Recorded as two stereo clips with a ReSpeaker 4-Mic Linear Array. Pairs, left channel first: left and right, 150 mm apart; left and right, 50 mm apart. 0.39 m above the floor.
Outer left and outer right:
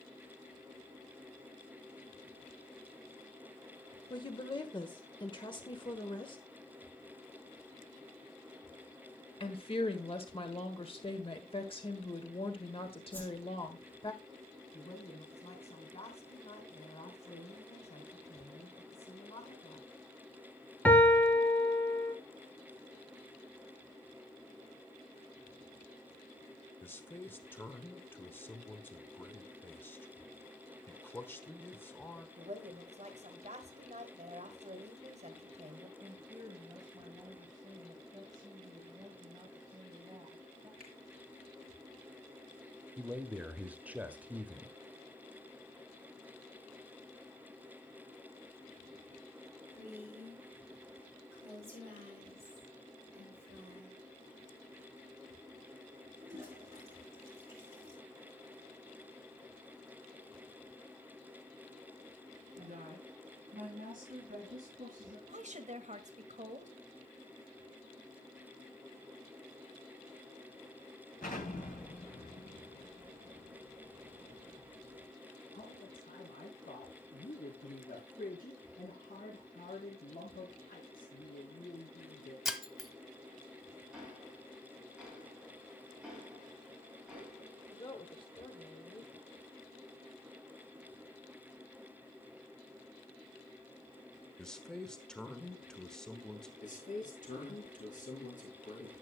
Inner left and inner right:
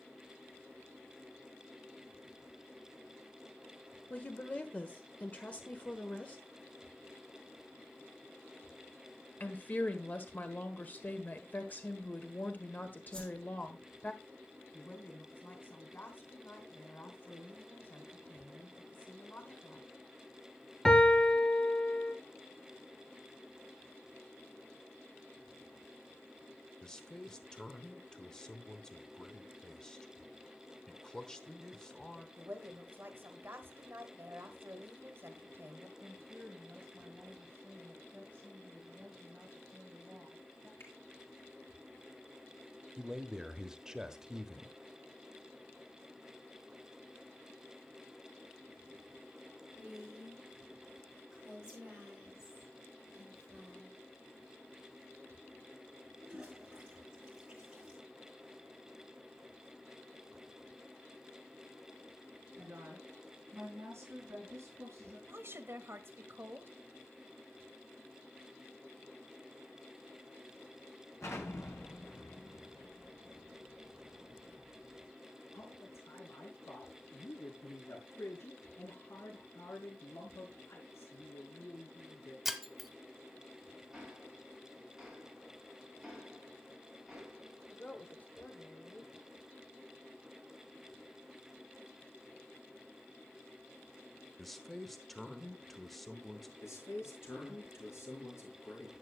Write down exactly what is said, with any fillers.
Will you believe this and trust me for the rest? And fearing lest my longer stay might vex him who had warned me not to tarry long, back he waited like some ghastly nightmare after a little His face turned to a semblance of gritty haste. He clutched the youth's arm. The weather looked like some ghastly nightmare after an evening's entertainment. And fearing lest my longer stay might vex him who had warned me not to tarry long. He lay there, his chest heaving. Breathe, close your eyes, and fall. God, my master, by this forces, why should their hearts be cold? A frigid and hard-hearted lump of ice, you will really be dead. The girl was extraordinary. His face turned to a semblance. His face turned to a semblance of gray.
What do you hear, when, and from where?
4.1 s a woman speaking: 30° left (ahead or behind), 1.2 m
9.4 s a woman speaking: 35° left (ahead or behind), 1.6 m
13.1 s a whoosh: 10° left (ahead or behind), 4 m
14.7 s a woman speaking: 45° left (ahead or behind), 2.5 m
20.9 s a piano: 10° left (ahead or behind), 1.4 m
26.8 s a man speaking: 15° left (ahead or behind), 1.0 m
32.4 s a woman speaking: 50° right (ahead or behind), 1.6 m
36.0 s a woman speaking: 25° right (ahead or behind), 2.5 m
40.8 s a finger snap: 70° left (ahead or behind), 4 m
43.0 s a man speaking: 10° right (ahead or behind), 1.1 m
49.7 s a woman speaking: 20° right (ahead or behind), 9 m
56.2 s a toilet flushing: 20° right (ahead or behind), 9 m
62.6 s a woman speaking: 50° right (ahead or behind), 4 m
65.3 s a woman speaking: 55° right (ahead or behind), 1.4 m
71.2 s an explosion: 65° left (ahead or behind), 3 m
75.5 s a man speaking: 70° left (ahead or behind), 3.5 m
82.5 s breaking glass: centre (ahead or behind), 1.2 m
83.9 s ticking: 5° right (ahead or behind), 4 m
87.7 s a woman speaking: 30° left (ahead or behind), 1.1 m
94.4 s a man speaking: 5° left (ahead or behind), 1.2 m
96.6 s a man speaking: 55° left (ahead or behind), 7 m